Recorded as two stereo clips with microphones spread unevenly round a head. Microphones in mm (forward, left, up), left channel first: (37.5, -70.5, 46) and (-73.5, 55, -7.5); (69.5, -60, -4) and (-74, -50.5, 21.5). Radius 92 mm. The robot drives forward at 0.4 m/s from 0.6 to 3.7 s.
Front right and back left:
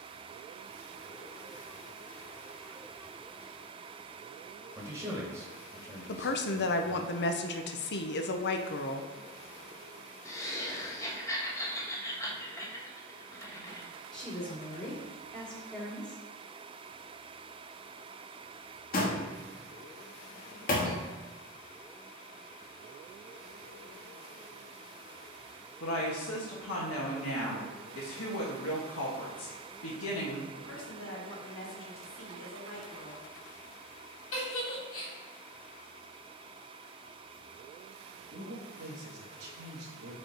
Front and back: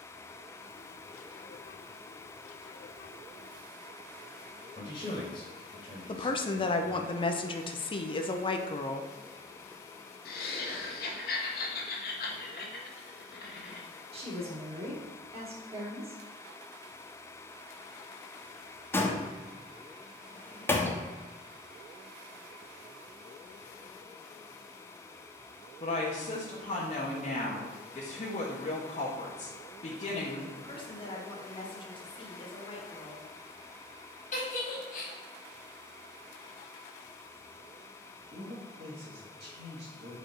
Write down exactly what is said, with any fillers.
twenty shillings. The person that I want the messenger to see is a white girl. She was married? Asked Aramis. What I insist upon knowing now is who were the real culprits, beginning... The person that I want the messenger to see is a white girl. What places have changed the way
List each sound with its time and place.
4.8 s a man speaking: 60° left, 1.3 m
6.1 s a woman speaking: 30° right, 0.7 m
10.2 s laughter: 30° left, 1.2 m
14.1 s a woman speaking: 135° right, 2.5 m
18.9 s a door slam: 80° right, 1.2 m
25.8 s a woman speaking: 45° right, 1.4 m
30.5 s a woman speaking: 55° right, 2.5 m
34.3 s a giggle: 25° right, 2 m
38.3 s a man speaking: 135° left, 1.6 m